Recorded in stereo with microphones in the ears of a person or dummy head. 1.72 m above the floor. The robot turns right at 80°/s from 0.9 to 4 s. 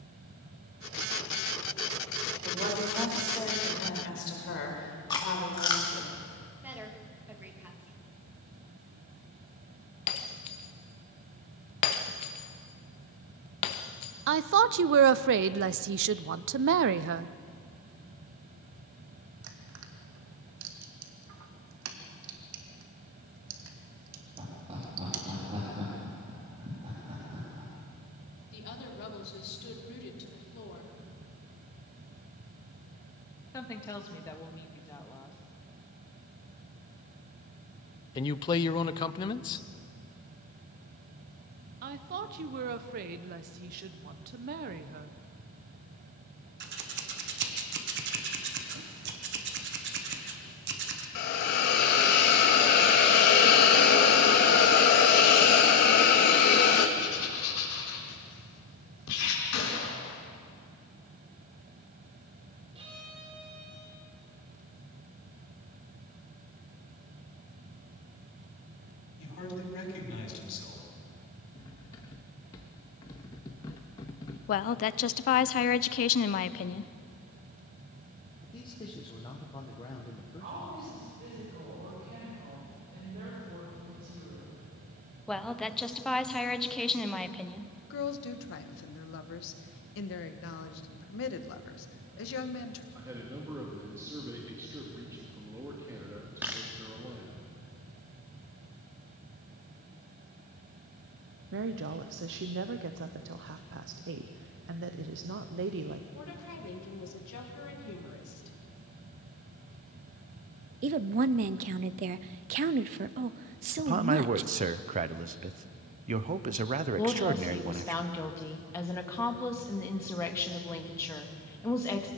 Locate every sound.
2.4 s a woman speaking: 55° right, 5.5 m; by 6.1 s 70° left, 5.5 m
5.1 s chewing: 25° left (ahead or behind), 2 m
6.6 s a woman speaking: 10° right (ahead or behind), 3 m
10.1 s breaking glass: 35° left (ahead or behind), 1.0 m
14.3 s a woman speaking: 60° right (ahead or behind), 0.5 m
19.4 s crushing: 75° right (ahead or behind), 2 m
24.4 s laughter: 35° right (ahead or behind), 4 m
28.5 s a woman speaking: 60° left (ahead or behind), 3.5 m
33.5 s a woman speaking: 15° left (ahead or behind), 2 m
38.1 s a man speaking: 25° left (ahead or behind), 0.7 m
41.8 s a woman speaking: 45° right (ahead or behind), 0.8 m
46.6 s scissors: 60° right (ahead or behind), 1.6 m
51.1 s a hiss: 55° left (ahead or behind), 1.9 m
57.0 s writing: 75° left (ahead or behind), 4 m
59.5 s a gunshot: 75° left (ahead or behind), 5.5 m
62.8 s a violin: 30° right (ahead or behind), 5.5 m
69.2 s a man speaking: 75° left (ahead or behind), 6.5 m
71.5 s cutlery clinking: 20° left (ahead or behind), 1.0 m
74.5 s a woman speaking: 50° left (ahead or behind), 0.7 m
78.4 s a man speaking: 25° left (ahead or behind), 1.6 m
80.4 s a woman speaking: 55° right (ahead or behind), 8 m
85.3 s a woman speaking: 5° left (ahead or behind), 1.1 m
87.9 s a woman speaking: 70° left (ahead or behind), 1.4 m
93.0 s a man speaking: 15° right (ahead or behind), 2.5 m
96.4 s a camera shutter: 5° right (ahead or behind), 1.4 m
101.5 s a woman speaking: 65° right (ahead or behind), 0.9 m
106.1 s a woman speaking: 80° left, 2.5 m
110.8 s a woman speaking: 40° right (ahead or behind), 0.6 m
113.8 s a man speaking: 35° right (ahead or behind), 0.8 m
117.0 s a woman speaking: 15° left (ahead or behind), 2.0 m